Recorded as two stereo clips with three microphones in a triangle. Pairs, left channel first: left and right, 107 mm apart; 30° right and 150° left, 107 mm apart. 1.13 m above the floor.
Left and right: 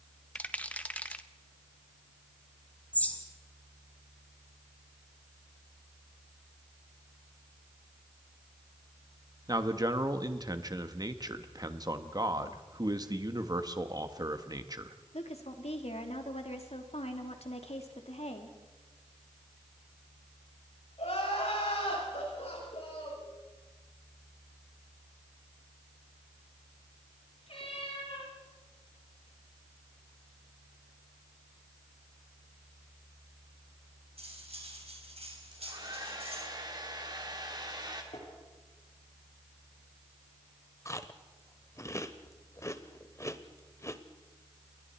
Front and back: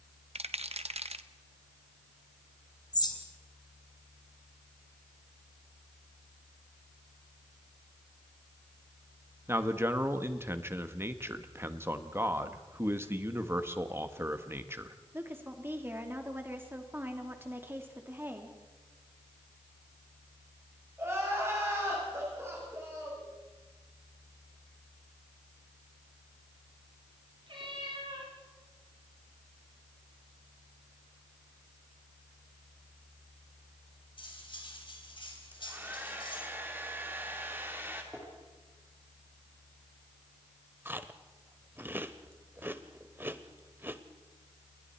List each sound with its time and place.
0.3 s a rattle: 165° left, 0.8 m
2.9 s a bird: 15° left, 2 m
9.5 s a man speaking: 140° right, 1.3 m
15.1 s a woman speaking: 80° left, 2.5 m
21.0 s crying: 85° left, 8 m
27.5 s a cat meowing: 115° left, 8.5 m
34.2 s cutlery clinking: 70° right, 3.5 m
35.5 s a hair dryer: 140° right, 2.5 m
38.1 s tapping: 85° left, 6.5 m
40.9 s chewing: 105° left, 0.9 m